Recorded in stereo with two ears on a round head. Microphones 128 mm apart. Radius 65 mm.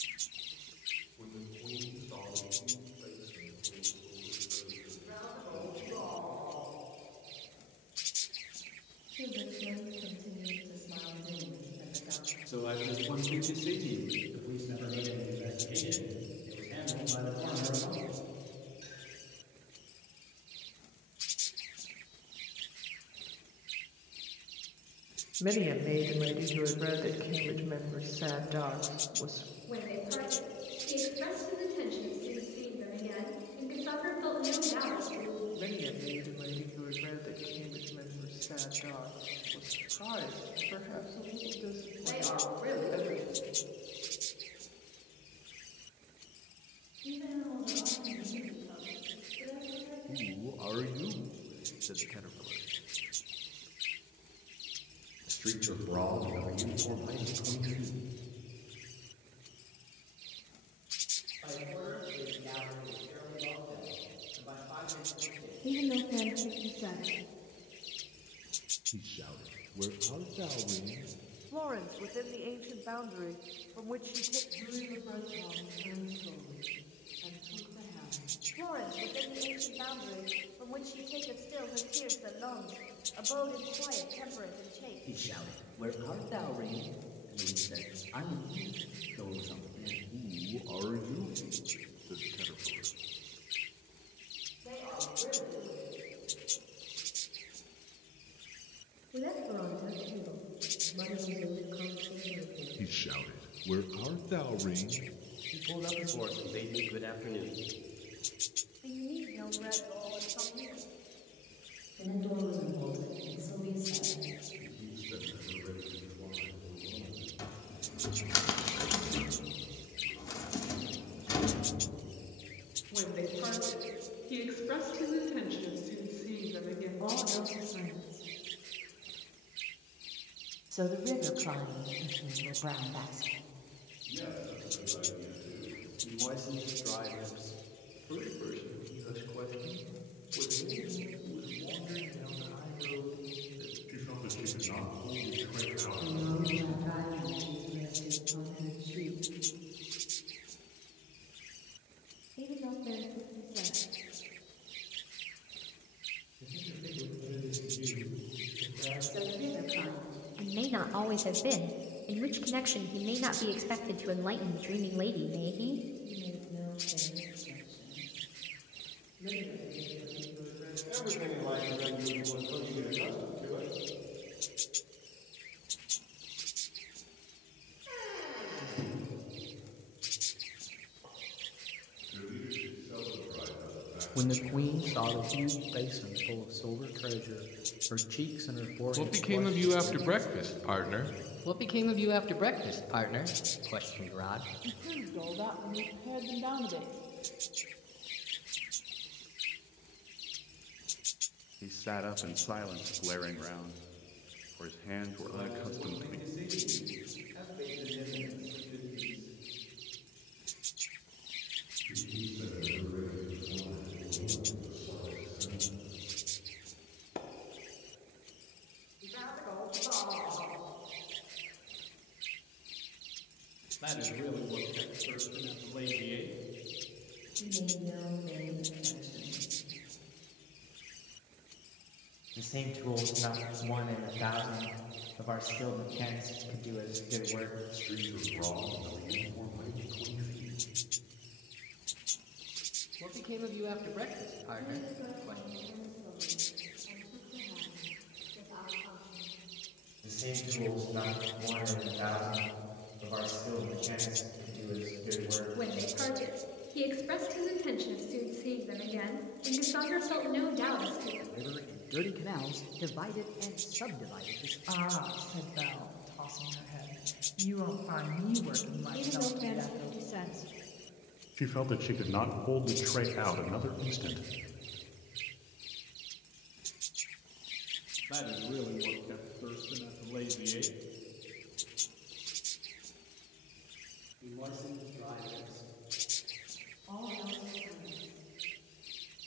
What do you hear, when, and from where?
1.2 s a man speaking: 25° left (ahead or behind), 3 m
4.9 s a man speaking: 80° right, 3.5 m
9.1 s a woman speaking: 60° right (ahead or behind), 2.5 m
12.5 s a man speaking: 50° left (ahead or behind), 2.0 m
14.3 s a man speaking: 75° right (ahead or behind), 3.5 m
18.8 s a clink: 50° right (ahead or behind), 4.5 m
25.4 s a woman speaking: 20° right (ahead or behind), 1.2 m
29.7 s a woman speaking: 80° left, 4.5 m
35.5 s a woman speaking: 30° left (ahead or behind), 1.5 m
42.0 s a woman speaking: 85° right, 2 m
47.0 s a woman speaking: centre (ahead or behind), 4.5 m
50.1 s a man speaking: 10° right (ahead or behind), 0.7 m
55.3 s a man speaking: 70° right (ahead or behind), 1.5 m
61.4 s a woman speaking: 30° right (ahead or behind), 4.5 m
65.6 s a woman speaking: 25° left (ahead or behind), 1.1 m
68.9 s a man speaking: 35° right (ahead or behind), 0.6 m
71.5 s a woman speaking: 15° right (ahead or behind), 0.6 m
74.5 s a woman speaking: 35° left (ahead or behind), 2 m
78.6 s a woman speaking: 25° left (ahead or behind), 1.2 m
85.1 s a man speaking: 20° left (ahead or behind), 1.5 m
90.1 s a man speaking: 20° right (ahead or behind), 0.8 m
94.6 s a woman speaking: 15° left (ahead or behind), 4 m
99.1 s a woman speaking: 65° right (ahead or behind), 1.6 m
102.8 s a man speaking: 75° left (ahead or behind), 0.5 m
105.5 s a man speaking: 20° left (ahead or behind), 1.2 m
108.8 s a woman speaking: 10° left (ahead or behind), 1.7 m
112.0 s a woman speaking: 75° left (ahead or behind), 5 m
114.6 s a man speaking: 25° right (ahead or behind), 3.5 m
117.4 s a cupboard door: 25° left (ahead or behind), 1.0 m
122.9 s a woman speaking: 70° left (ahead or behind), 2 m
127.0 s a woman speaking: 45° left (ahead or behind), 1.1 m
130.7 s a woman speaking: 25° right (ahead or behind), 1.1 m
134.1 s a man speaking: 35° left (ahead or behind), 4 m
136.0 s a man speaking: 20° left (ahead or behind), 1.8 m
137.9 s a man speaking: 85° left, 2.5 m
143.9 s a man speaking: 60° left (ahead or behind), 3 m
146.0 s a woman speaking: 75° right (ahead or behind), 2 m
152.4 s a woman speaking: 55° left (ahead or behind), 1.1 m
156.4 s a man speaking: 55° right (ahead or behind), 4.5 m
159.1 s a woman speaking: 85° right, 2 m
160.4 s a woman speaking: 15° right (ahead or behind), 0.8 m
166.0 s a woman speaking: 35° left (ahead or behind), 1.5 m
169.2 s a woman speaking: 20° left (ahead or behind), 3 m
170.9 s a man speaking: 40° right (ahead or behind), 3.5 m
177.9 s a squeak: 35° right (ahead or behind), 3 m
182.1 s a man speaking: 60° right (ahead or behind), 5 m
184.2 s a man speaking: 20° left (ahead or behind), 0.6 m
188.9 s a man speaking: 5° left (ahead or behind), 0.6 m
191.4 s a man speaking: 30° left (ahead or behind), 0.7 m
194.6 s a woman speaking: 35° right (ahead or behind), 0.9 m
201.6 s a man speaking: 15° left (ahead or behind), 0.6 m
205.2 s a man speaking: 70° right (ahead or behind), 3 m
211.9 s a man speaking: 55° left (ahead or behind), 5.5 m
217.2 s a splash: 60° left (ahead or behind), 1.1 m
219.0 s a man speaking: 65° left (ahead or behind), 3.5 m
223.8 s a man speaking: 60° left (ahead or behind), 1.8 m
227.4 s a woman speaking: 25° left (ahead or behind), 5.5 m
232.4 s a man speaking: 35° left (ahead or behind), 0.9 m
237.7 s a man speaking: 55° left (ahead or behind), 2 m
243.0 s a man speaking: 25° right (ahead or behind), 1.2 m
244.5 s a woman speaking: 50° right (ahead or behind), 4 m
250.0 s a man speaking: 40° right (ahead or behind), 4 m
255.6 s a woman speaking: 75° left (ahead or behind), 1.8 m
261.2 s a man speaking: 20° left (ahead or behind), 0.5 m
264.7 s a woman speaking: 55° left (ahead or behind), 1.2 m
268.9 s a woman speaking: 45° left (ahead or behind), 1.0 m
271.4 s a man speaking: 30° left (ahead or behind), 0.8 m
278.1 s a man speaking: 30° left (ahead or behind), 1.1 m
284.2 s a man speaking: 50° right (ahead or behind), 2 m
286.9 s a woman speaking: 20° right (ahead or behind), 3 m